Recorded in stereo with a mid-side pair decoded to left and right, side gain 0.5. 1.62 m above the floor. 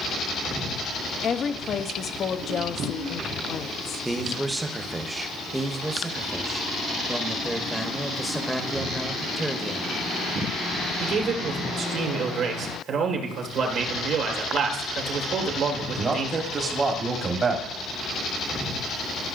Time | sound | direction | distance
1.2 | a woman speaking | 45° left | 0.7 m
4.0 | a man speaking | 20° right | 1.0 m
5.5 | a man speaking | 15° right | 1.0 m
11.0 | a man speaking | 65° right | 1.8 m
15.9 | a man speaking | 40° right | 1.3 m